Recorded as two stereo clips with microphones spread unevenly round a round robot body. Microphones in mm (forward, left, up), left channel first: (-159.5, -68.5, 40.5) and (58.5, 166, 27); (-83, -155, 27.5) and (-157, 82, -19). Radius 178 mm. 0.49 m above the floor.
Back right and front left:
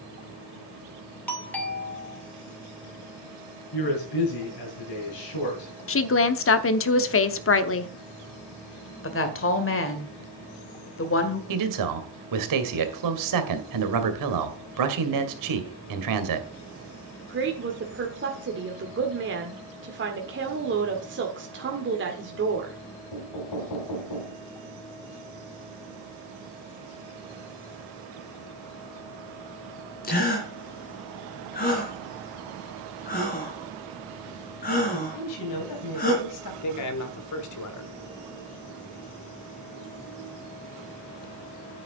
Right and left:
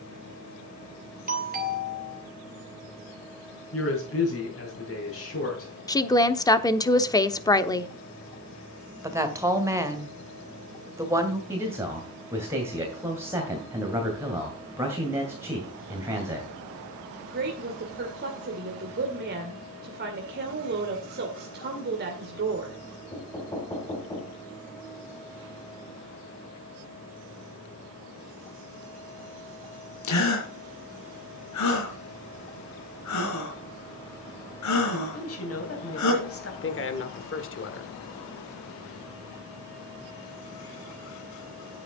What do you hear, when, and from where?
1.3 s a doorbell: 140° left, 2.5 m
3.7 s a man speaking: 105° right, 5.5 m
5.9 s a woman speaking: 155° right, 1.0 m
9.0 s a woman speaking: straight behind, 2 m
11.5 s a man speaking: 30° left, 2 m
17.2 s a woman speaking: 85° left, 1.7 m
23.1 s knocking: 145° right, 2.5 m
30.0 s a gasp: 65° right, 3 m
35.1 s a woman speaking: 100° right, 3.5 m
36.6 s a man speaking: 105° right, 1.7 m